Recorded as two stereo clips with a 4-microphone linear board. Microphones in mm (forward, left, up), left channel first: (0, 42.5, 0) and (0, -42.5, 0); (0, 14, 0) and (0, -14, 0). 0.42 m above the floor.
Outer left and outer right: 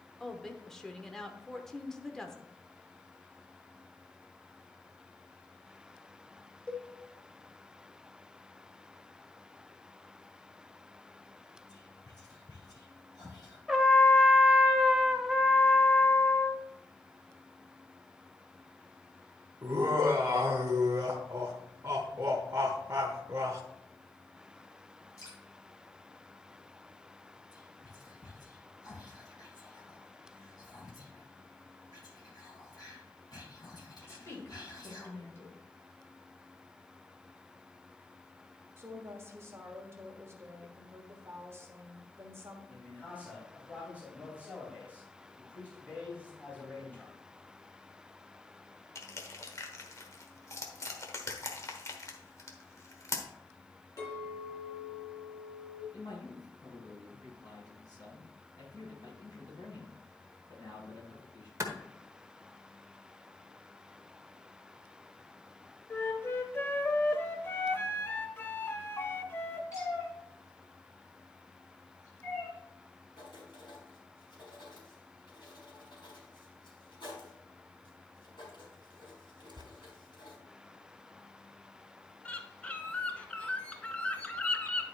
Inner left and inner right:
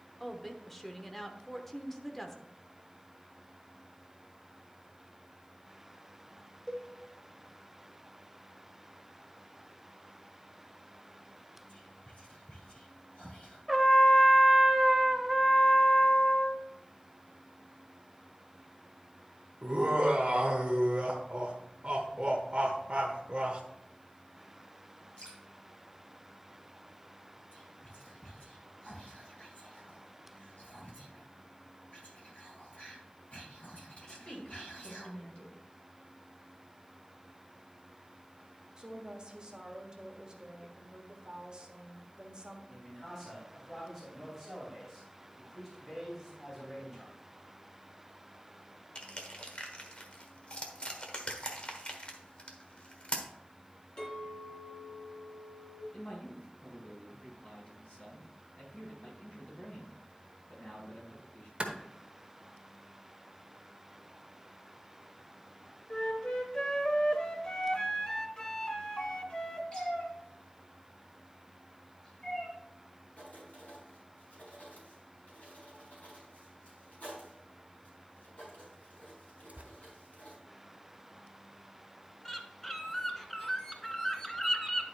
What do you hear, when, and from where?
0.2 s a woman speaking: 5° left (ahead or behind), 0.8 m
6.7 s a cowbell: 15° left (ahead or behind), 1.6 m
11.7 s whispering: 55° left (ahead or behind), 2 m
13.7 s a trumpet: centre (ahead or behind), 0.6 m
19.6 s laughter: 35° right (ahead or behind), 1.0 m
25.2 s dripping: 40° left (ahead or behind), 5 m
27.5 s whispering: 50° left (ahead or behind), 4 m
34.1 s a woman speaking: 30° left (ahead or behind), 2.5 m
38.8 s a woman speaking: 30° right (ahead or behind), 1.3 m
42.7 s a man speaking: 20° left (ahead or behind), 2.5 m
49.0 s crushing: 35° left (ahead or behind), 1.2 m
54.0 s a clink: 40° left (ahead or behind), 3.5 m
55.9 s a man speaking: 50° left (ahead or behind), 4 m
61.6 s a clap: 35° right (ahead or behind), 1.2 m
65.9 s a flute: 30° left (ahead or behind), 0.7 m
69.7 s a cat meowing: 35° left (ahead or behind), 4 m
73.2 s writing: 60° left (ahead or behind), 4 m
79.5 s tearing paper: 65° right (ahead or behind), 1.7 m
82.2 s a bird: 15° left (ahead or behind), 0.9 m